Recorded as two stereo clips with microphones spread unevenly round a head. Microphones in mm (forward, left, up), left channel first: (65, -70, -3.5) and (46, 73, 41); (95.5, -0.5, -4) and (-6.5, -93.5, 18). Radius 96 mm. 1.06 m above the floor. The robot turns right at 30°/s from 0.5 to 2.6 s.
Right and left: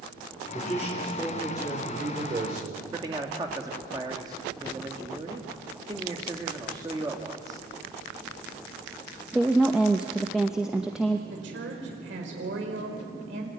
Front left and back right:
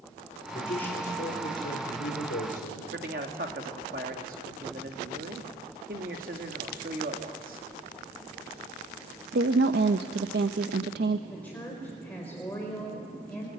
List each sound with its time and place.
0.5 s a man speaking: 10° right, 4 m; by 2.8 s 50° left, 4 m
2.9 s a man speaking: 170° left, 1.8 m
9.3 s a woman speaking: 175° right, 0.7 m
11.3 s a woman speaking: 125° left, 4.5 m